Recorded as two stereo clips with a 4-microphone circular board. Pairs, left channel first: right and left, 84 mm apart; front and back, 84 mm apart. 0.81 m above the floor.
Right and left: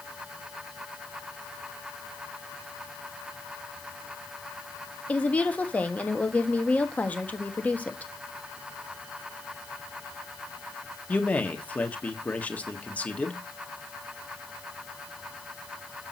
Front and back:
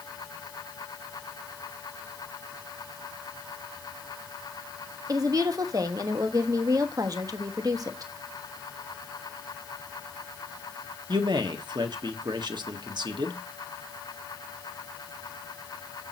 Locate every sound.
5.1 s a woman speaking: 155° right, 1.4 m
11.1 s a man speaking: 160° right, 1.4 m